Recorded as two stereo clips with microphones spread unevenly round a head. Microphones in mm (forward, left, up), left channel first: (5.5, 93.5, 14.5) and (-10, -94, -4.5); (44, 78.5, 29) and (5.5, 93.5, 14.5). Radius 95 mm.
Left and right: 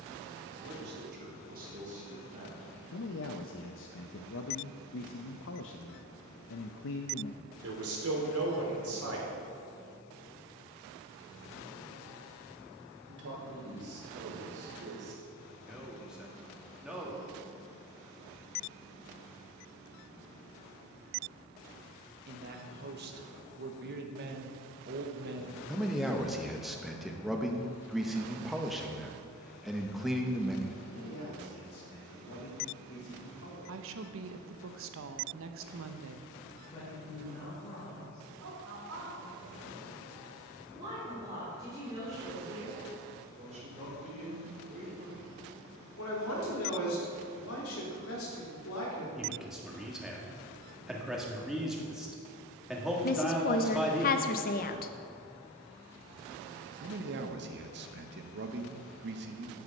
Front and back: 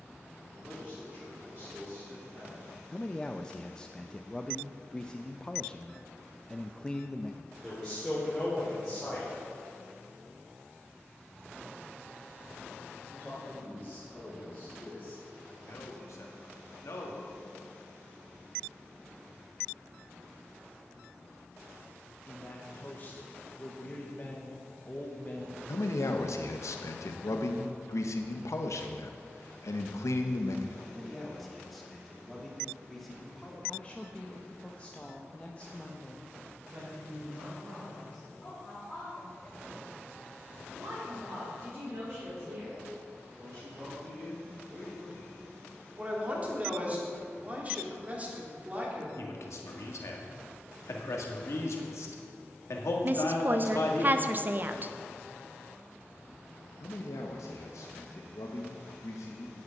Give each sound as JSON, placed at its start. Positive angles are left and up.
{"t": 0.5, "sound": "a man speaking", "azimuth_deg": -120, "distance_m": 3.5}
{"t": 2.9, "sound": "a man speaking", "azimuth_deg": 55, "distance_m": 0.6}
{"t": 7.6, "sound": "a man speaking", "azimuth_deg": -105, "distance_m": 3.0}
{"t": 13.1, "sound": "a man speaking", "azimuth_deg": -125, "distance_m": 4.5}
{"t": 15.6, "sound": "a man speaking", "azimuth_deg": -10, "distance_m": 2.0}
{"t": 22.3, "sound": "a man speaking", "azimuth_deg": -90, "distance_m": 1.2}
{"t": 25.7, "sound": "a man speaking", "azimuth_deg": -5, "distance_m": 1.0}
{"t": 30.9, "sound": "a man speaking", "azimuth_deg": 70, "distance_m": 3.0}
{"t": 33.7, "sound": "a woman speaking", "azimuth_deg": -105, "distance_m": 0.8}
{"t": 36.7, "sound": "a woman speaking", "azimuth_deg": 145, "distance_m": 4.0}
{"t": 38.4, "sound": "a woman speaking", "azimuth_deg": -110, "distance_m": 3.5}
{"t": 40.7, "sound": "a woman speaking", "azimuth_deg": -165, "distance_m": 3.0}
{"t": 43.3, "sound": "a man speaking", "azimuth_deg": -155, "distance_m": 4.0}
{"t": 46.0, "sound": "a man speaking", "azimuth_deg": 105, "distance_m": 3.0}
{"t": 49.2, "sound": "a man speaking", "azimuth_deg": -5, "distance_m": 1.7}
{"t": 53.0, "sound": "a woman speaking", "azimuth_deg": 130, "distance_m": 0.6}
{"t": 56.8, "sound": "a man speaking", "azimuth_deg": -65, "distance_m": 1.0}